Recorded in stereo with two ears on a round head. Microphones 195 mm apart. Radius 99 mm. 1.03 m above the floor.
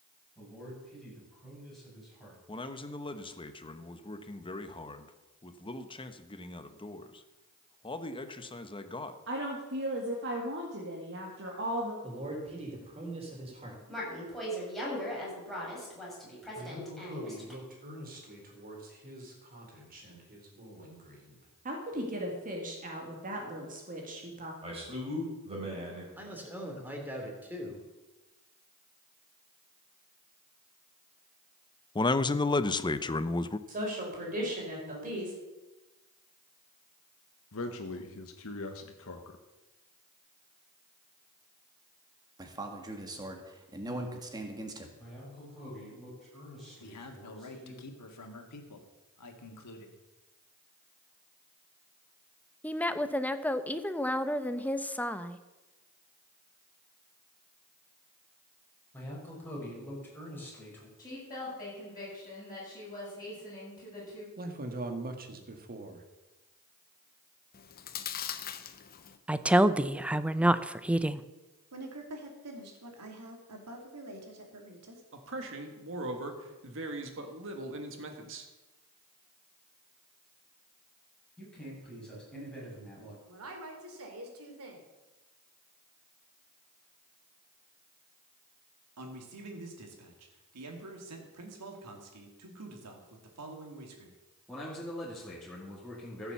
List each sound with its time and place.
0.3 s a man speaking: 5° left (ahead or behind), 8.5 m; by 2.4 s centre (ahead or behind), 9 m
2.5 s a man speaking: 20° left (ahead or behind), 1.1 m
9.3 s a woman speaking: 50° right (ahead or behind), 2.0 m
12.0 s a man speaking: 25° right (ahead or behind), 3.5 m
13.9 s a woman speaking: centre (ahead or behind), 7 m
16.6 s a man speaking: 40° right (ahead or behind), 4 m
21.6 s a woman speaking: 35° right (ahead or behind), 2 m
24.6 s a man speaking: 25° right (ahead or behind), 5.5 m
26.2 s a man speaking: 10° right (ahead or behind), 2.5 m
31.9 s a man speaking: 20° left (ahead or behind), 0.6 m
33.7 s a woman speaking: 40° right (ahead or behind), 5 m
37.5 s a man speaking: 65° left (ahead or behind), 1.1 m
42.4 s a man speaking: 15° right (ahead or behind), 1.7 m
45.0 s a man speaking: centre (ahead or behind), 5.5 m
46.8 s a man speaking: 80° left, 2 m
52.6 s a woman speaking: 5° left (ahead or behind), 0.8 m
58.9 s a man speaking: 10° left (ahead or behind), 5.5 m
61.0 s a woman speaking: 20° left (ahead or behind), 7 m
64.4 s a man speaking: 40° right (ahead or behind), 1.8 m
67.5 s chewing: 40° left (ahead or behind), 0.8 m
69.3 s a woman speaking: 5° right (ahead or behind), 0.5 m
71.7 s a woman speaking: 75° right (ahead or behind), 2.5 m
75.1 s a man speaking: 55° right (ahead or behind), 1.8 m
81.4 s a man speaking: 5° left (ahead or behind), 7 m
83.3 s a woman speaking: 70° right (ahead or behind), 3 m
89.0 s a man speaking: 80° right, 2.5 m
94.5 s a man speaking: 5° left (ahead or behind), 2.5 m